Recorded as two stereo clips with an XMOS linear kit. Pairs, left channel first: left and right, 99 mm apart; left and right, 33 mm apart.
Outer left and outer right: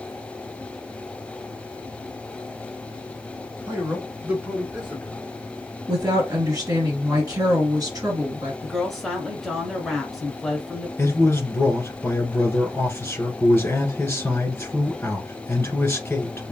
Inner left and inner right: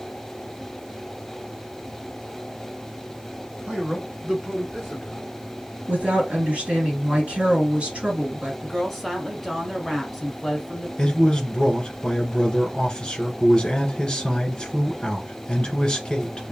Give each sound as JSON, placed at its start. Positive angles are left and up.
{"t": 3.7, "sound": "a man speaking", "side_deg": -30, "distance_m": 1.7}
{"t": 5.9, "sound": "a woman speaking", "side_deg": -40, "distance_m": 1.8}
{"t": 8.6, "sound": "a woman speaking", "side_deg": 5, "distance_m": 1.2}
{"t": 11.0, "sound": "a man speaking", "side_deg": 20, "distance_m": 1.4}